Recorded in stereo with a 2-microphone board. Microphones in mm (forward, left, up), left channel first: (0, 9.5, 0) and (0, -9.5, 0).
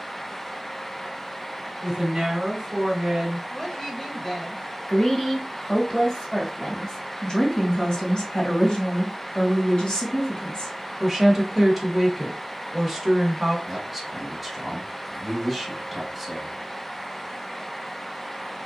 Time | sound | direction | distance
1.8 | a woman speaking | 35° right (ahead or behind) | 1.5 m
3.5 | a woman speaking | 30° left (ahead or behind) | 1.1 m
4.9 | a woman speaking | 25° left (ahead or behind) | 1.3 m
7.2 | a woman speaking | 50° left (ahead or behind) | 2.0 m
11.0 | a woman speaking | 5° left (ahead or behind) | 0.9 m
13.7 | a man speaking | 10° left (ahead or behind) | 2 m